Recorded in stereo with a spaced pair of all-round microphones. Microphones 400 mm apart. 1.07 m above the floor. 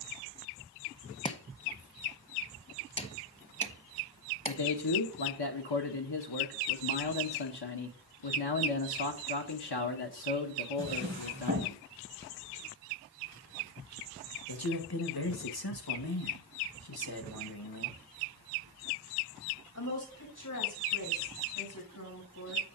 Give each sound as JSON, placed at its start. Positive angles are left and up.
{"t": 1.2, "sound": "chopping", "side_deg": 15, "distance_m": 0.8}
{"t": 4.5, "sound": "a man speaking", "side_deg": 75, "distance_m": 1.2}
{"t": 10.8, "sound": "a drawer", "side_deg": -30, "distance_m": 5.0}
{"t": 14.5, "sound": "a man speaking", "side_deg": 65, "distance_m": 1.7}
{"t": 19.8, "sound": "a woman speaking", "side_deg": 50, "distance_m": 4.5}